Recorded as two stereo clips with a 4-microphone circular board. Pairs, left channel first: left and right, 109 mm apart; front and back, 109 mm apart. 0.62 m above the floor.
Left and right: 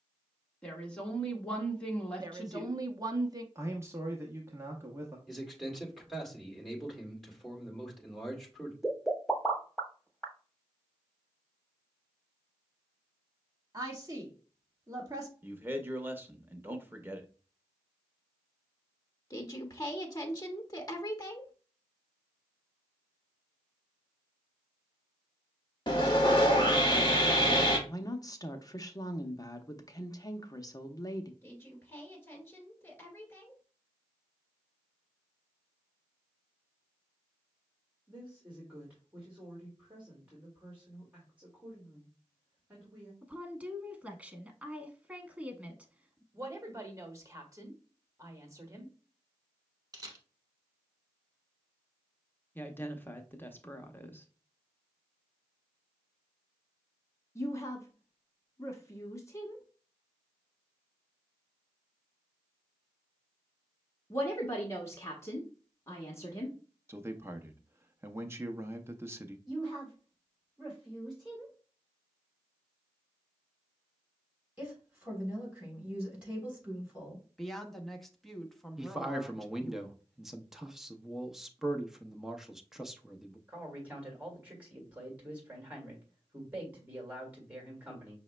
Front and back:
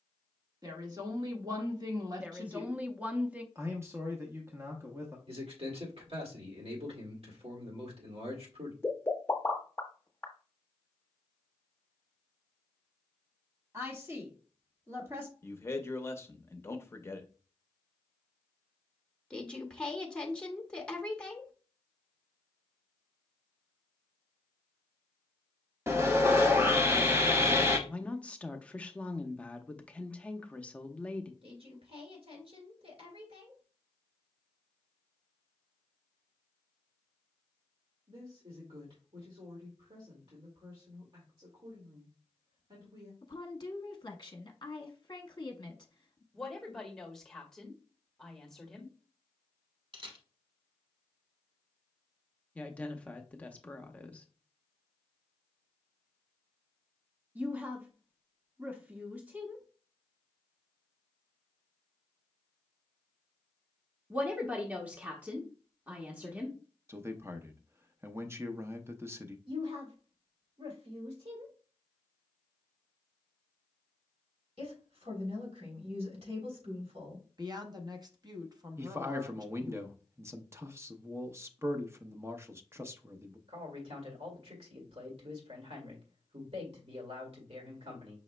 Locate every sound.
0.6 s a woman speaking: 165° left, 1.2 m
2.2 s a woman speaking: 115° right, 0.7 m
3.5 s a man speaking: 135° right, 0.8 m
5.3 s a man speaking: straight behind, 1.9 m
8.8 s a pop: 5° right, 1.2 m
13.7 s a woman speaking: 130° right, 1.5 m
15.4 s a man speaking: 40° right, 0.7 m
19.3 s a woman speaking: 75° left, 0.9 m
25.9 s sawing: 125° left, 1.1 m
27.9 s a woman speaking: 70° left, 0.6 m
31.4 s a woman speaking: 160° left, 2.5 m
38.1 s a woman speaking: 165° right, 1.8 m
43.2 s a woman speaking: 20° right, 0.9 m
46.3 s a woman speaking: 85° right, 1.3 m
49.9 s a camera shutter: 140° right, 1.1 m
52.5 s a woman speaking: 55° left, 0.7 m
57.4 s a woman speaking: 125° left, 0.8 m
64.1 s a woman speaking: 120° left, 0.9 m
66.9 s a man speaking: 135° right, 0.6 m
69.5 s a woman speaking: straight behind, 2.5 m
74.6 s a woman speaking: 170° right, 3.5 m
77.4 s a woman speaking: straight behind, 0.8 m
78.8 s a man speaking: 170° right, 0.6 m
83.5 s a man speaking: 165° right, 1.8 m